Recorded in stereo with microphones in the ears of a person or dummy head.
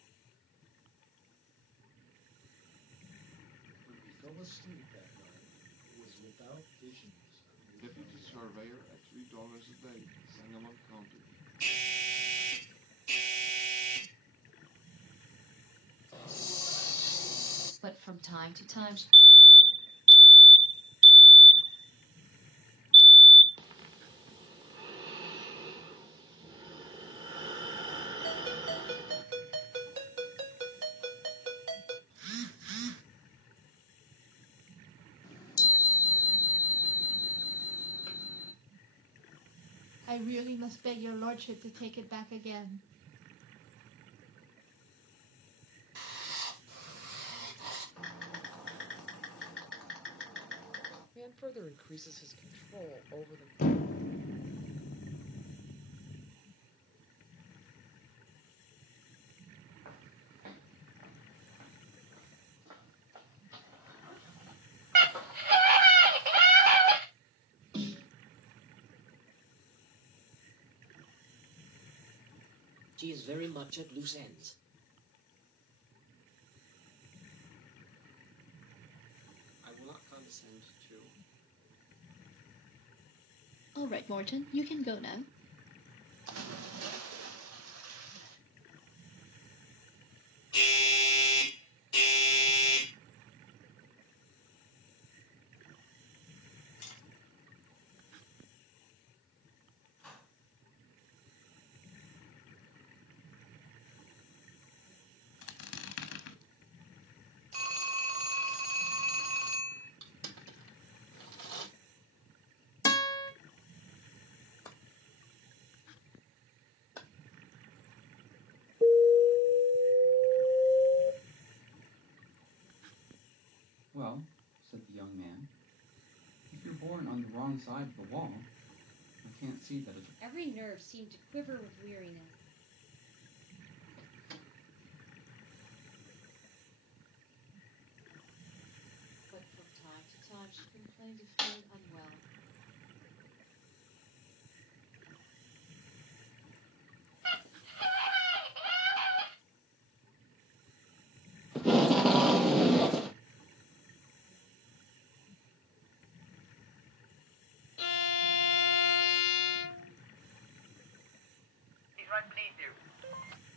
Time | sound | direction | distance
3.9 | a man speaking | 5° right (ahead or behind) | 2 m
7.8 | a man speaking | 15° right (ahead or behind) | 2 m
11.6 | an alarm | 45° right (ahead or behind) | 3 m
16.1 | a hiss | 20° left (ahead or behind) | 0.8 m
17.8 | a woman speaking | 65° right (ahead or behind) | 1.6 m
19.1 | a fire alarm | 25° right (ahead or behind) | 2.5 m
23.6 | breathing | 20° right (ahead or behind) | 1.3 m
28.2 | a ringtone | 60° right (ahead or behind) | 2.5 m
32.1 | a phone buzzing | 65° right (ahead or behind) | 0.9 m
35.2 | a chime | 15° left (ahead or behind) | 1.5 m
40.1 | a woman speaking | 80° right | 1.0 m
46.0 | writing | 60° right (ahead or behind) | 1.3 m
48.0 | typing on a keyboard | centre (ahead or behind) | 3 m
51.1 | a woman speaking | 10° left (ahead or behind) | 0.8 m
53.6 | an explosion | 35° left (ahead or behind) | 0.8 m
59.9 | footsteps | 55° right (ahead or behind) | 2.5 m
65.0 | a scream | 50° right (ahead or behind) | 2.5 m
67.7 | a snare drum | 20° right (ahead or behind) | 3 m
73.0 | a man speaking | 50° right (ahead or behind) | 3 m
79.6 | a man speaking | 65° right (ahead or behind) | 2.5 m
83.8 | a woman speaking | 30° left (ahead or behind) | 0.6 m
86.3 | a splash | 75° right (ahead or behind) | 1.1 m
90.5 | an alarm | 20° left (ahead or behind) | 3 m
96.8 | tapping | 30° left (ahead or behind) | 3 m
100.0 | a gunshot | centre (ahead or behind) | 4.5 m
105.4 | a squeak | 60° left (ahead or behind) | 1.1 m
107.5 | a phone ringing | 40° right (ahead or behind) | 1.0 m
110.0 | crushing | 70° right (ahead or behind) | 3 m
112.8 | a guitar | 10° left (ahead or behind) | 1.2 m
114.7 | chopping | 5° left (ahead or behind) | 1.6 m
118.8 | an alarm | 15° right (ahead or behind) | 2.5 m
123.9 | a man speaking | 45° right (ahead or behind) | 2 m
130.2 | a woman speaking | 30° right (ahead or behind) | 1.2 m
134.0 | a drawer | 55° right (ahead or behind) | 2.5 m
139.3 | a woman speaking | 10° left (ahead or behind) | 3.5 m
141.4 | a snare drum | 5° right (ahead or behind) | 1.0 m
147.2 | a scream | 75° right (ahead or behind) | 2.5 m
151.6 | tape being pulled | 5° right (ahead or behind) | 0.6 m
157.8 | a violin | 65° left (ahead or behind) | 0.8 m
162.0 | a man speaking | 40° right (ahead or behind) | 1.5 m